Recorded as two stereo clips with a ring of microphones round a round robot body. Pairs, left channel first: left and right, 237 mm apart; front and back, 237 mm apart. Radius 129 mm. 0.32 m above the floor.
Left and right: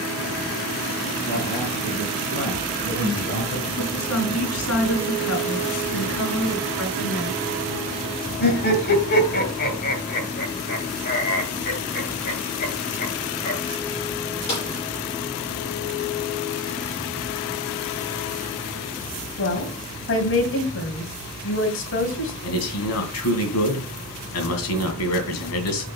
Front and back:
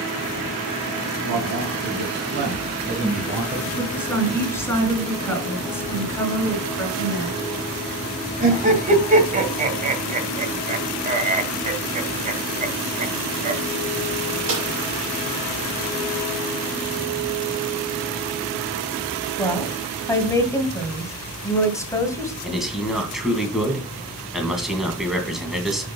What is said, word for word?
Focus on each side of the cutlets and color with brushing out. Well, I've made inquiries. You will expose yourself. And is he not truly good? And must he not be represented as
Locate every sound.
1.3 s a man speaking: 155° left, 4 m; by 3.7 s 125° left, 2 m
3.8 s a woman speaking: 80° left, 3.5 m
8.4 s laughter: 130° left, 2.5 m
14.5 s a snare drum: 160° left, 4.5 m
19.4 s a woman speaking: 75° left, 2.5 m
22.4 s a man speaking: 90° left, 2.5 m